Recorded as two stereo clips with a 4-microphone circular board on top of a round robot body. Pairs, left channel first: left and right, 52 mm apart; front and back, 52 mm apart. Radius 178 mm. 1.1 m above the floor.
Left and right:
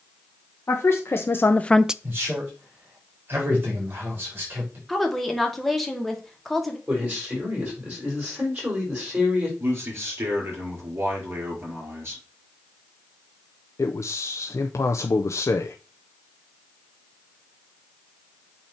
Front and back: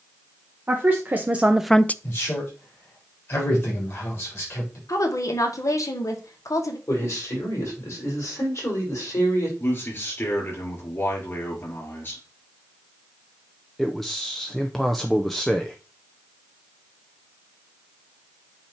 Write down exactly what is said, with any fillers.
Our first Christmas on the front. In short, everything in the house was kept. Probably inoculation with cultivation. But his seriousness is essentially the serious. Lucy stared at him with widely open eyes. It was impossible to say.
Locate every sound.
0.7 s a woman speaking: 125° left, 1.5 m; by 1.9 s 30° right, 0.6 m
2.0 s a man speaking: 35° right, 4.5 m
4.9 s a woman speaking: 5° left, 1.6 m
6.9 s a man speaking: 30° right, 5 m
9.6 s a man speaking: 50° right, 4.5 m
13.8 s a man speaking: 85° left, 0.6 m